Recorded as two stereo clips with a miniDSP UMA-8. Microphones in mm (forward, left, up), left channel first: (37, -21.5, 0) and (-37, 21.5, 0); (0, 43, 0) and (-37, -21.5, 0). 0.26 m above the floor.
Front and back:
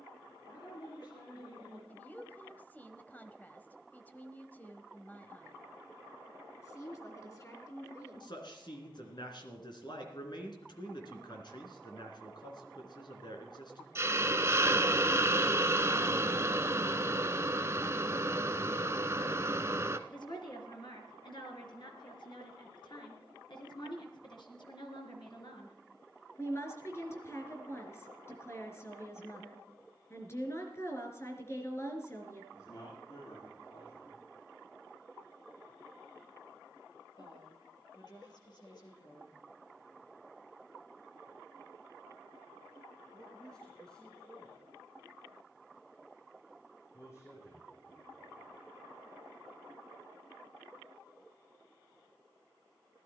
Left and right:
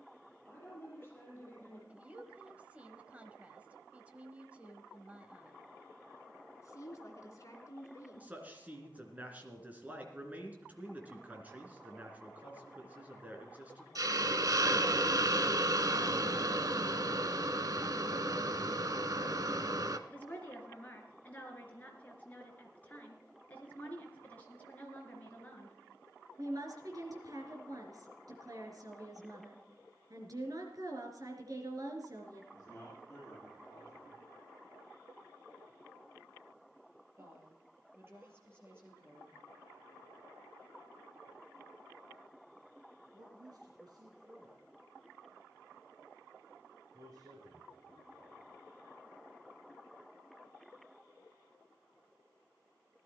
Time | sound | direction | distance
0.5 | a woman speaking | straight ahead | 7 m
1.9 | a woman speaking | 70° right | 1.1 m
6.5 | a woman speaking | 15° left | 3.5 m
8.2 | a man speaking | 50° right | 3 m
13.9 | a hiss | 155° right | 0.7 m
20.1 | a woman speaking | 5° right | 3.5 m
26.4 | a woman speaking | 85° right | 3 m
32.5 | a man speaking | 5° right | 8 m
37.2 | a woman speaking | 60° right | 5 m
43.1 | a woman speaking | 110° right | 3 m
46.9 | a man speaking | 80° right | 7 m